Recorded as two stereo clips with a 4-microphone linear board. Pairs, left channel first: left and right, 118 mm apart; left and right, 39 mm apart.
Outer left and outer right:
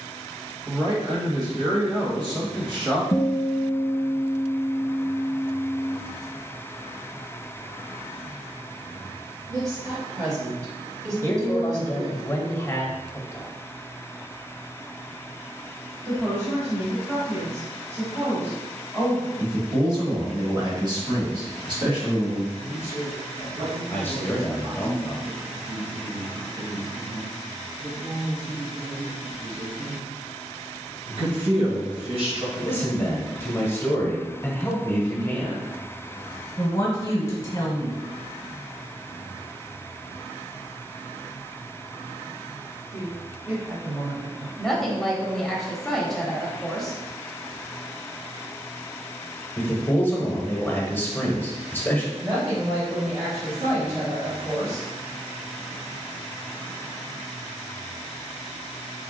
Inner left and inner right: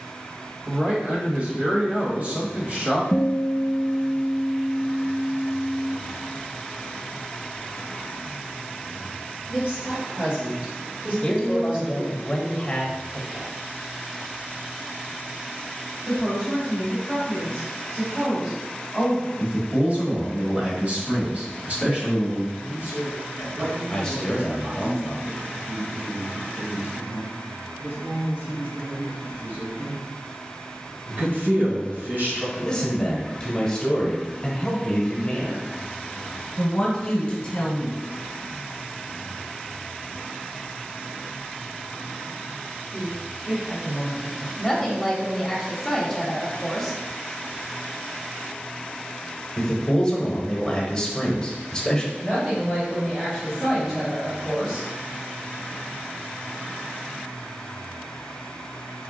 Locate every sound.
0.7 s a man speaking: 40° right (ahead or behind), 1.4 m
3.1 s a guitar: 45° left (ahead or behind), 0.7 m
9.5 s a woman speaking: 30° right (ahead or behind), 1.8 m
11.2 s a man speaking: 25° left (ahead or behind), 0.9 m
16.1 s a woman speaking: 25° right (ahead or behind), 1.7 m
19.4 s a man speaking: 40° right (ahead or behind), 1.3 m
22.5 s a man speaking: 55° right (ahead or behind), 1.9 m
23.9 s a man speaking: 15° left (ahead or behind), 0.9 m
25.5 s a man speaking: 50° right (ahead or behind), 1.7 m
31.1 s a man speaking: 55° right (ahead or behind), 1.8 m
32.6 s a man speaking: 20° left (ahead or behind), 1.1 m
36.6 s a woman speaking: 25° left (ahead or behind), 1.4 m
42.9 s a man speaking: 25° right (ahead or behind), 1.5 m
44.6 s a woman speaking: centre (ahead or behind), 1.0 m
49.6 s a man speaking: 20° left (ahead or behind), 0.9 m
52.2 s a woman speaking: 30° right (ahead or behind), 1.8 m